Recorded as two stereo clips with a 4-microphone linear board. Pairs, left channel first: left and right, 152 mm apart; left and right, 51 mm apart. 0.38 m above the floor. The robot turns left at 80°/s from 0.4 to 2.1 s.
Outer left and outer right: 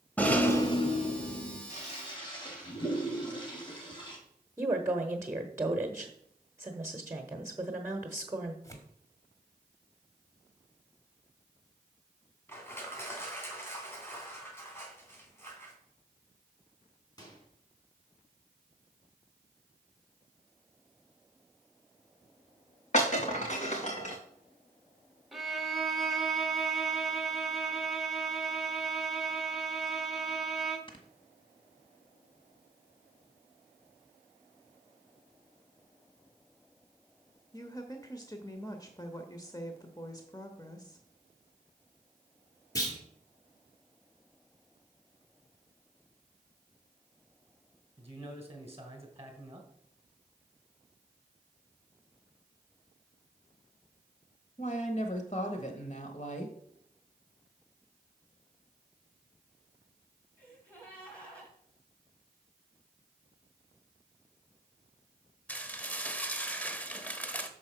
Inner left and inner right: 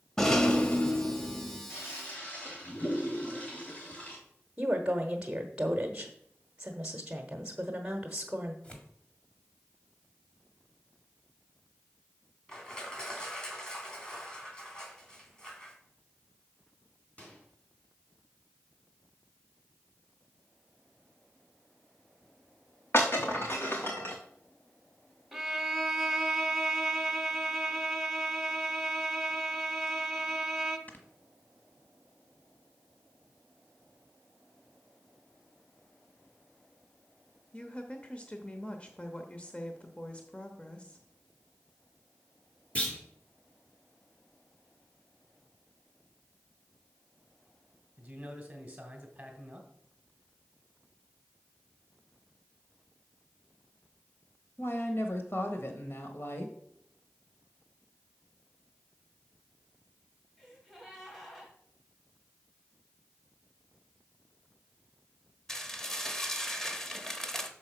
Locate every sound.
0.2 s a rattle: 170° left, 1.3 m; by 1.6 s 70° left, 1.3 m
1.7 s a toilet flushing: 60° left (ahead or behind), 3 m; by 4.2 s 35° left (ahead or behind), 3 m
4.6 s a woman speaking: 20° right (ahead or behind), 1.0 m
8.6 s tearing paper: 20° left (ahead or behind), 1.7 m
12.5 s crushing: 15° left (ahead or behind), 3 m
17.2 s a microwave: 25° left (ahead or behind), 3.5 m
22.9 s breaking glass: 50° left (ahead or behind), 4 m
25.3 s a violin: centre (ahead or behind), 1.1 m
30.9 s snoring: 35° left (ahead or behind), 1.4 m
37.5 s a woman speaking: 25° left (ahead or behind), 0.9 m
42.8 s a clunk: 25° left (ahead or behind), 3 m
48.0 s a man speaking: 20° right (ahead or behind), 1.7 m
54.6 s a woman speaking: 50° left (ahead or behind), 1.4 m
60.4 s a gasp: 10° left (ahead or behind), 4 m
65.5 s dishes clattering: 10° left (ahead or behind), 1.0 m